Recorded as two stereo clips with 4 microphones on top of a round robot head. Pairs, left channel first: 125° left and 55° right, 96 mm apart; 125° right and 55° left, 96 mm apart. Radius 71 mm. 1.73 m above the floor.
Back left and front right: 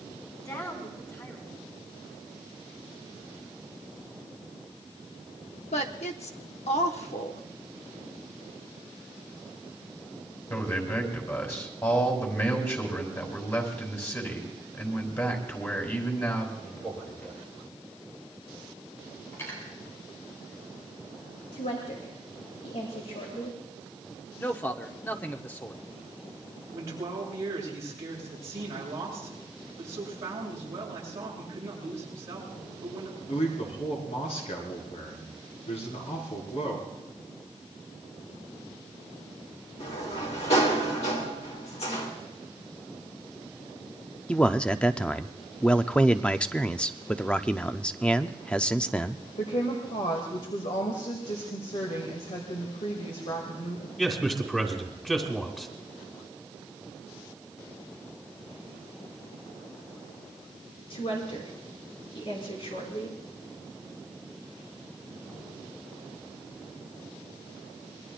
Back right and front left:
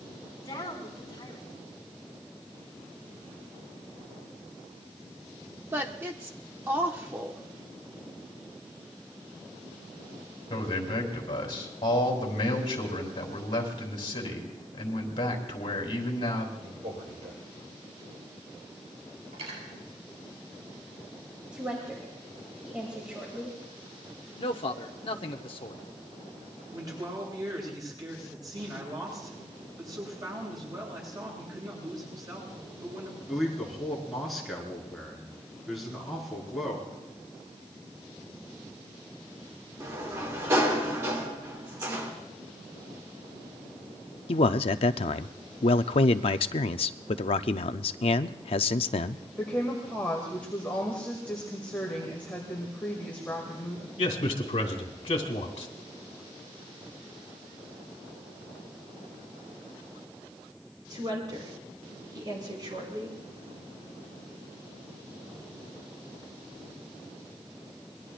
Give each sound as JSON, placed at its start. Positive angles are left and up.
{"t": 0.3, "sound": "a woman speaking", "azimuth_deg": -175, "distance_m": 4.5}
{"t": 5.7, "sound": "a woman speaking", "azimuth_deg": 120, "distance_m": 1.3}
{"t": 10.5, "sound": "a man speaking", "azimuth_deg": -165, "distance_m": 3.5}
{"t": 16.6, "sound": "a man speaking", "azimuth_deg": 50, "distance_m": 9.0}
{"t": 19.3, "sound": "cutlery clinking", "azimuth_deg": 65, "distance_m": 7.0}
{"t": 21.5, "sound": "a woman speaking", "azimuth_deg": 130, "distance_m": 3.0}
{"t": 24.4, "sound": "a man speaking", "azimuth_deg": -160, "distance_m": 1.0}
{"t": 26.7, "sound": "a man speaking", "azimuth_deg": 5, "distance_m": 8.0}
{"t": 33.2, "sound": "a man speaking", "azimuth_deg": 145, "distance_m": 5.0}
{"t": 39.8, "sound": "a sliding door", "azimuth_deg": 110, "distance_m": 2.5}
{"t": 44.3, "sound": "a man speaking", "azimuth_deg": -155, "distance_m": 0.5}
{"t": 49.4, "sound": "a woman speaking", "azimuth_deg": 155, "distance_m": 2.5}
{"t": 54.0, "sound": "a man speaking", "azimuth_deg": -145, "distance_m": 2.5}
{"t": 60.9, "sound": "a woman speaking", "azimuth_deg": 100, "distance_m": 5.5}